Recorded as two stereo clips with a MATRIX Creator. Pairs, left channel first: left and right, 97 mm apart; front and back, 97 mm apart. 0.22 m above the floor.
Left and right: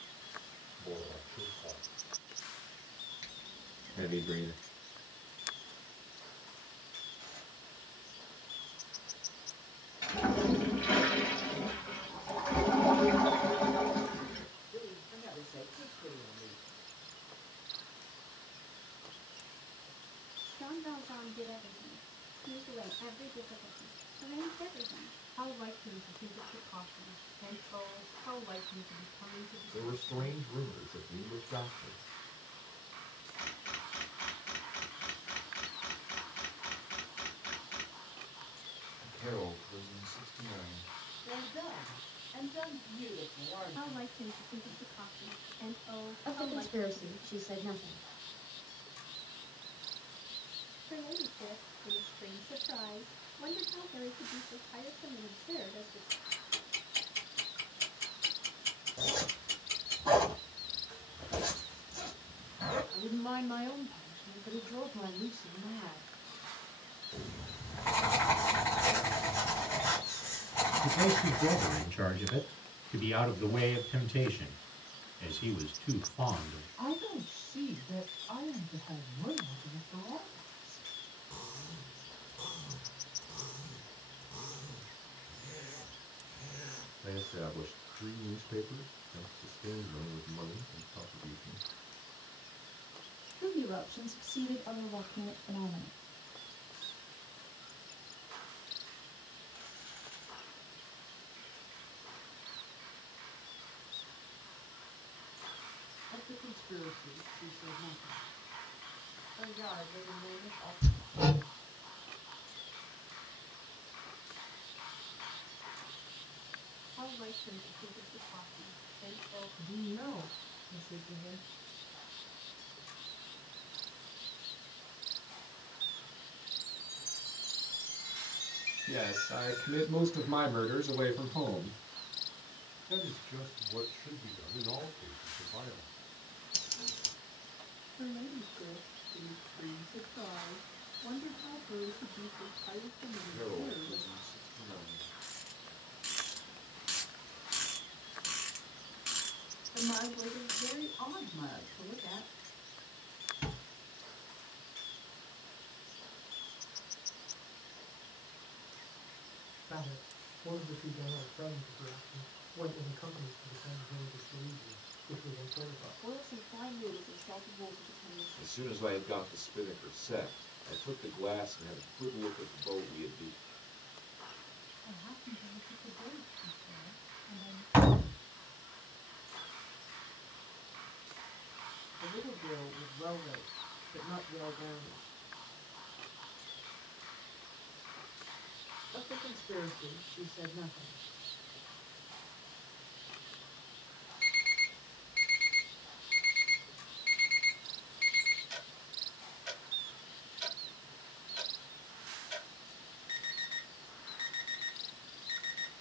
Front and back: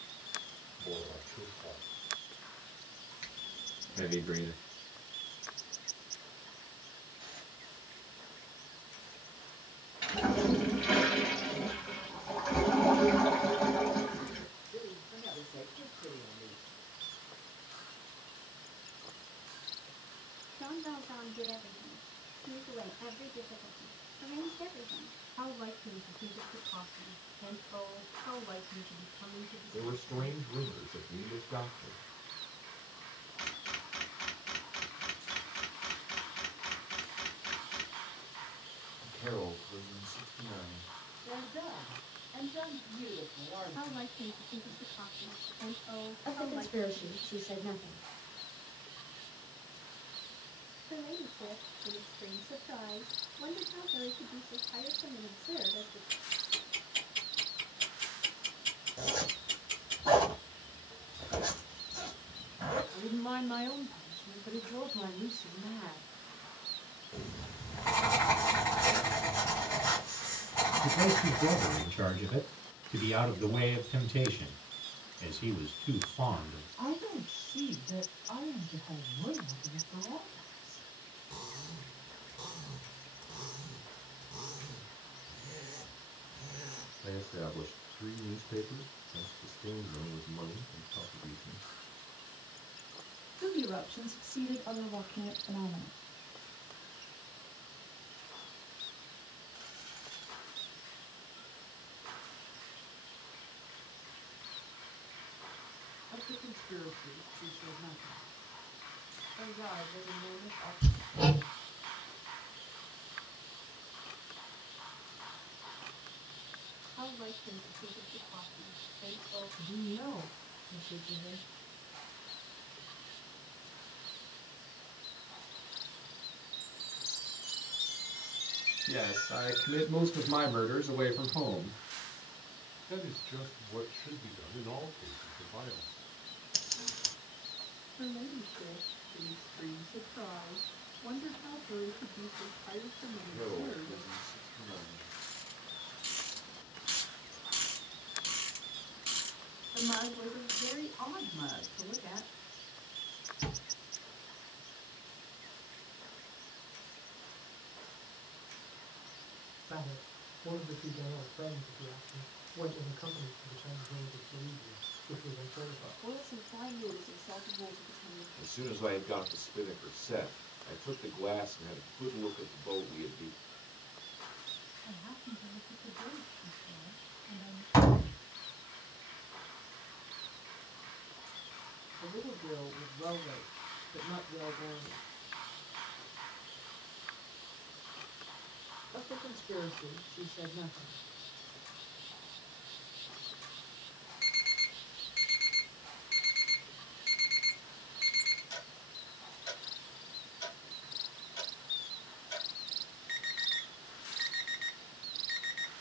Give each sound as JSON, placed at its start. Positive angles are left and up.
{"t": 0.8, "sound": "a man speaking", "azimuth_deg": -125, "distance_m": 1.0}
{"t": 3.2, "sound": "breathing", "azimuth_deg": -125, "distance_m": 1.4}
{"t": 7.2, "sound": "dishes clattering", "azimuth_deg": -135, "distance_m": 1.9}
{"t": 10.1, "sound": "a toilet flushing", "azimuth_deg": 70, "distance_m": 1.0}
{"t": 14.7, "sound": "a man speaking", "azimuth_deg": 180, "distance_m": 2.5}
{"t": 20.6, "sound": "a woman speaking", "azimuth_deg": -145, "distance_m": 1.7}
{"t": 25.4, "sound": "a woman speaking", "azimuth_deg": -175, "distance_m": 2.5}
{"t": 29.7, "sound": "a man speaking", "azimuth_deg": 160, "distance_m": 1.7}
{"t": 33.4, "sound": "a camera shutter", "azimuth_deg": 75, "distance_m": 0.9}
{"t": 39.0, "sound": "a man speaking", "azimuth_deg": 135, "distance_m": 1.6}
{"t": 41.2, "sound": "a woman speaking", "azimuth_deg": 145, "distance_m": 1.6}
{"t": 43.8, "sound": "a woman speaking", "azimuth_deg": 15, "distance_m": 1.0}
{"t": 46.2, "sound": "a woman speaking", "azimuth_deg": -35, "distance_m": 1.0}
{"t": 50.9, "sound": "a woman speaking", "azimuth_deg": 165, "distance_m": 1.2}
{"t": 56.1, "sound": "ticking", "azimuth_deg": -150, "distance_m": 1.8}
{"t": 59.0, "sound": "a zipper", "azimuth_deg": -135, "distance_m": 1.7}
{"t": 62.9, "sound": "a woman speaking", "azimuth_deg": -115, "distance_m": 1.1}
{"t": 67.1, "sound": "writing", "azimuth_deg": 45, "distance_m": 1.2}
{"t": 70.8, "sound": "a man speaking", "azimuth_deg": -170, "distance_m": 2.0}
{"t": 76.8, "sound": "a woman speaking", "azimuth_deg": 180, "distance_m": 1.6}
{"t": 81.3, "sound": "cutlery clinking", "azimuth_deg": 155, "distance_m": 1.2}
{"t": 87.0, "sound": "a man speaking", "azimuth_deg": -35, "distance_m": 1.1}
{"t": 93.4, "sound": "a woman speaking", "azimuth_deg": 110, "distance_m": 1.3}
{"t": 99.5, "sound": "crumpling", "azimuth_deg": -150, "distance_m": 1.9}
{"t": 106.1, "sound": "a woman speaking", "azimuth_deg": 135, "distance_m": 1.3}
{"t": 109.4, "sound": "a woman speaking", "azimuth_deg": 70, "distance_m": 1.5}
{"t": 110.8, "sound": "hammering", "azimuth_deg": -145, "distance_m": 1.9}
{"t": 117.0, "sound": "a woman speaking", "azimuth_deg": -170, "distance_m": 1.6}
{"t": 119.6, "sound": "a woman speaking", "azimuth_deg": -20, "distance_m": 1.4}
{"t": 126.5, "sound": "a chime", "azimuth_deg": 40, "distance_m": 1.1}
{"t": 128.9, "sound": "a man speaking", "azimuth_deg": -120, "distance_m": 1.2}
{"t": 132.9, "sound": "a man speaking", "azimuth_deg": -115, "distance_m": 1.0}
{"t": 136.5, "sound": "scissors", "azimuth_deg": 85, "distance_m": 0.6}
{"t": 138.0, "sound": "a woman speaking", "azimuth_deg": 85, "distance_m": 1.5}
{"t": 143.1, "sound": "a man speaking", "azimuth_deg": -145, "distance_m": 2.0}
{"t": 145.2, "sound": "a rattle", "azimuth_deg": 180, "distance_m": 1.2}
{"t": 149.7, "sound": "a woman speaking", "azimuth_deg": 120, "distance_m": 1.7}
{"t": 153.4, "sound": "tapping", "azimuth_deg": -160, "distance_m": 2.0}
{"t": 159.7, "sound": "a man speaking", "azimuth_deg": 155, "distance_m": 1.7}
{"t": 166.0, "sound": "a woman speaking", "azimuth_deg": 160, "distance_m": 1.2}
{"t": 168.4, "sound": "a man speaking", "azimuth_deg": -145, "distance_m": 1.3}
{"t": 174.8, "sound": "a woman speaking", "azimuth_deg": 65, "distance_m": 1.2}
{"t": 177.7, "sound": "a door slam", "azimuth_deg": -30, "distance_m": 0.8}
{"t": 182.0, "sound": "a woman speaking", "azimuth_deg": -170, "distance_m": 2.5}
{"t": 188.9, "sound": "a woman speaking", "azimuth_deg": -165, "distance_m": 1.9}
{"t": 194.2, "sound": "an alarm", "azimuth_deg": 160, "distance_m": 2.0}
{"t": 198.5, "sound": "ticking", "azimuth_deg": 0, "distance_m": 1.2}
{"t": 203.1, "sound": "an alarm", "azimuth_deg": -95, "distance_m": 1.0}